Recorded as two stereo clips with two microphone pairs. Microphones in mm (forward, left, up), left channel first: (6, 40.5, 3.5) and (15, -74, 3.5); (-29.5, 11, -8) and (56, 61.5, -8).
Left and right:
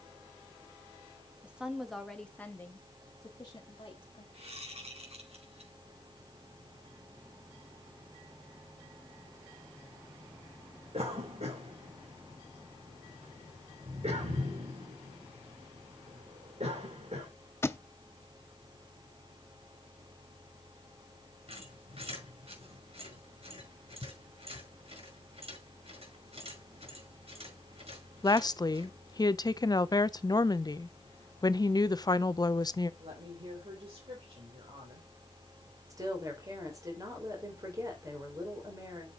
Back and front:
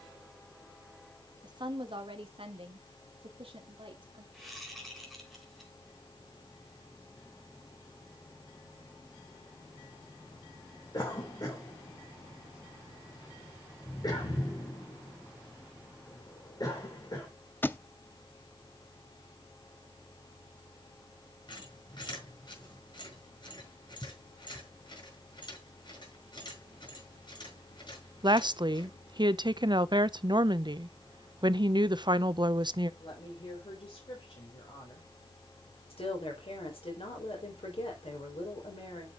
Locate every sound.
1.4 s a woman speaking: 10° right, 1.6 m; by 4.2 s 55° left, 2 m
4.3 s a whoosh: 60° right, 3.5 m
10.9 s a cough: 105° right, 3 m
17.6 s a thud: 150° left, 0.6 m
21.5 s a squeak: 110° right, 6 m
28.2 s a woman speaking: 50° left, 0.6 m
33.0 s a woman speaking: 120° right, 4 m
35.9 s a woman speaking: 140° right, 4.5 m